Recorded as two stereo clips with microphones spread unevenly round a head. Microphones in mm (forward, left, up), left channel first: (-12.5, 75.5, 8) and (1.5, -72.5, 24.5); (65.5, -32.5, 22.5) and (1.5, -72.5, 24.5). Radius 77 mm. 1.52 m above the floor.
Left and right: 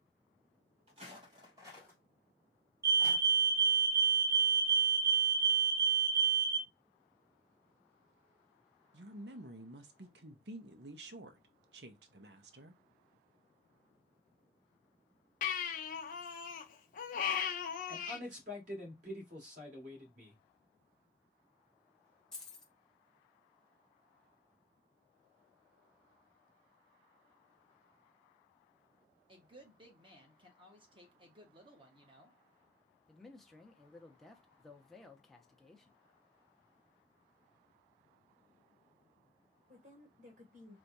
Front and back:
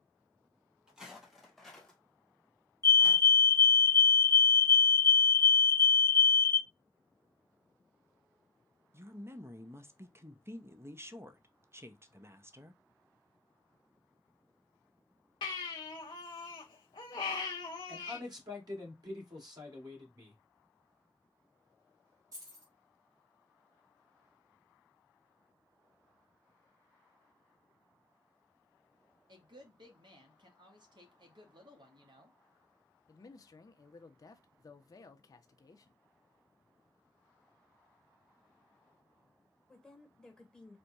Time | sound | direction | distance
0.9 | footsteps | 80° right | 2.0 m
2.8 | a fire alarm | 10° right | 1.0 m
8.9 | a woman speaking | 90° right | 0.5 m
15.4 | a baby crying | 65° left | 0.7 m
17.9 | a man speaking | 125° right | 2.0 m
22.3 | keys jangling | 175° right | 1.0 m
29.3 | a woman speaking | 140° right | 1.1 m
33.1 | a man speaking | 5° left | 0.7 m
39.7 | a woman speaking | 55° right | 0.9 m